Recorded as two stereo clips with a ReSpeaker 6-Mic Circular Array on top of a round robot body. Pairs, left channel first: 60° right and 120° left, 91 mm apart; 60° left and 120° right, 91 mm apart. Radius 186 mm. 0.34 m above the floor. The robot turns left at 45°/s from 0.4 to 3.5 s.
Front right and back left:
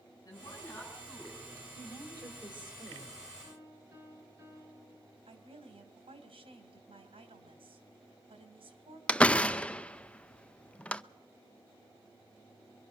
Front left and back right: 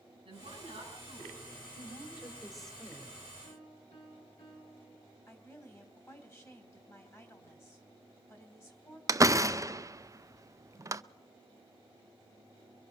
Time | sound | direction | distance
0.2 | a woman speaking | 110° right | 7.5 m
1.8 | a woman speaking | 175° right | 3.5 m
3.4 | a piano | 60° left | 5 m
5.3 | a woman speaking | 120° left | 3 m
9.1 | a door slam | 125° right | 0.7 m